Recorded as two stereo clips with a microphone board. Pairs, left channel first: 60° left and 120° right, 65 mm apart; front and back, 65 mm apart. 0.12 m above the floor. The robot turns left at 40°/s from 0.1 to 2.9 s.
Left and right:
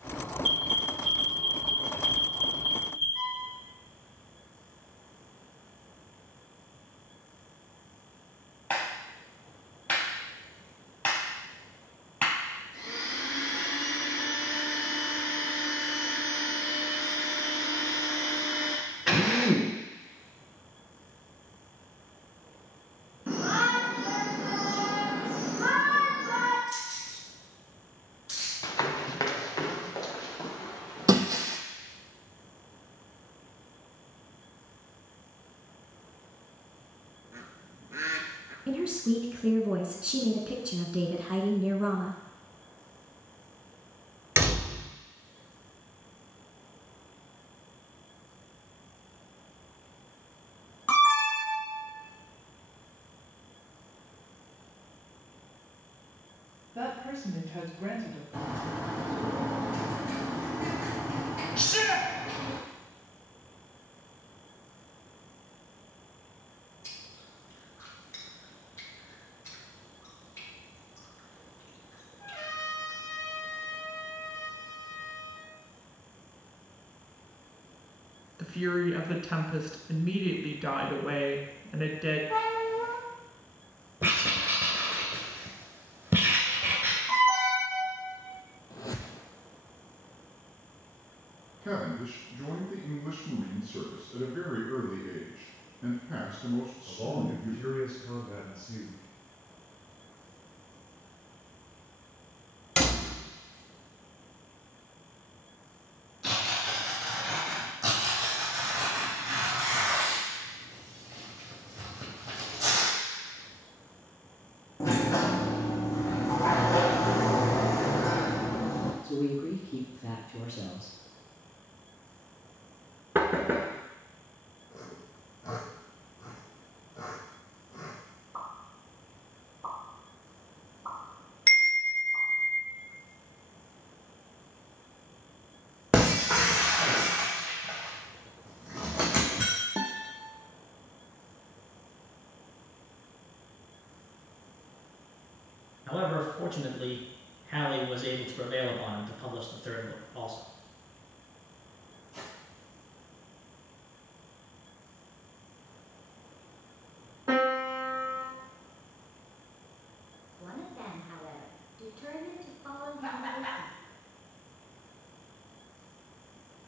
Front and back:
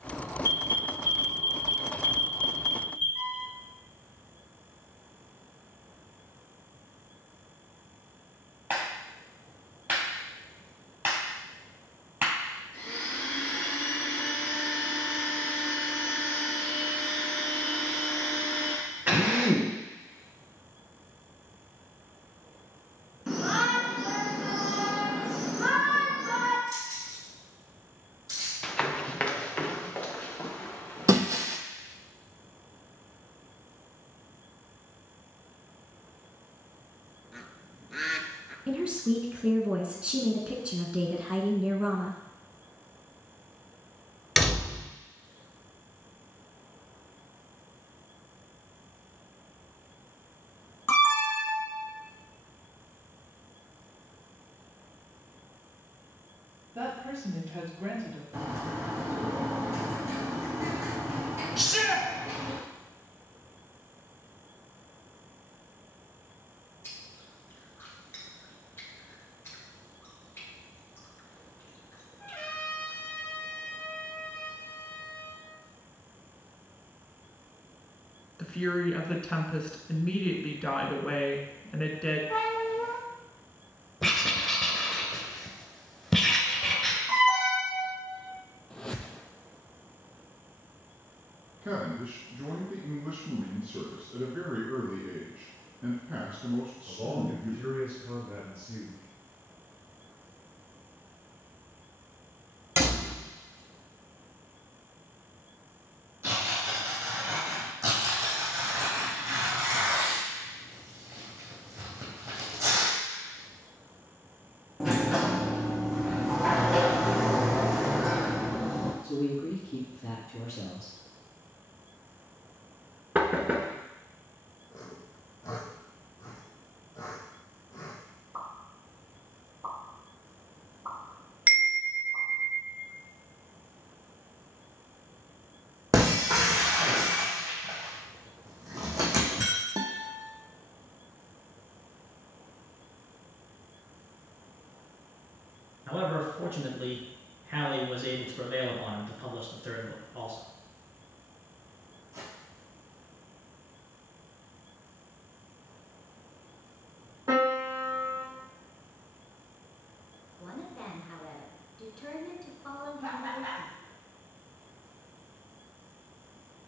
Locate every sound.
0.4 s an alarm: 160° left, 1.8 m; by 3.0 s 60° left, 1.8 m
3.1 s a violin: 155° left, 1.1 m
8.7 s a clap: 125° left, 2.5 m
12.7 s a blender: 45° left, 2.5 m
19.1 s a drill: 155° left, 1.9 m
23.3 s a shout: 110° right, 1.1 m
26.7 s keys jangling: 170° left, 3 m
28.6 s running footsteps: 85° left, 0.7 m; by 31.5 s 60° left, 3 m
31.1 s breaking glass: 145° right, 0.6 m
37.3 s a bird: 95° right, 0.6 m
38.7 s a woman speaking: 155° right, 1.0 m
44.4 s a door slam: 95° right, 1.2 m
50.9 s an alarm: 20° left, 1.4 m
56.8 s a woman speaking: 155° right, 2 m
58.3 s a bird: 175° right, 2.5 m
61.6 s a shout: 95° left, 1.1 m
66.8 s chewing: 35° left, 2 m
72.2 s a trumpet: 70° left, 1.0 m
78.4 s a woman speaking: 50° right, 1.1 m
82.3 s a cat meowing: 65° left, 2 m
84.0 s writing: 85° right, 1.4 m
87.1 s an alarm: 115° left, 2.5 m
88.7 s a whoosh: 80° left, 0.7 m
91.6 s a man speaking: 170° left, 1.7 m
96.9 s a man speaking: 135° left, 2.5 m
102.8 s a door slam: 135° left, 1.8 m
106.2 s tearing paper: 155° left, 2.5 m
107.8 s tearing paper: 150° right, 3 m
114.8 s a sliding door: 100° left, 1.3 m
119.0 s a man speaking: 20° left, 2.5 m
123.2 s knocking: 140° right, 1.2 m
124.7 s sawing: 30° left, 1.4 m
128.3 s a pop: 155° right, 1.9 m
131.5 s a chime: 120° left, 0.9 m
135.9 s breaking glass: 165° left, 2 m
139.8 s a guitar: straight behind, 0.9 m
145.9 s a man speaking: 160° left, 2.0 m
152.1 s a whoosh: 155° left, 2.5 m
157.3 s a piano: 155° right, 3 m
160.4 s a woman speaking: 70° right, 1.8 m
163.0 s laughter: 155° left, 2.5 m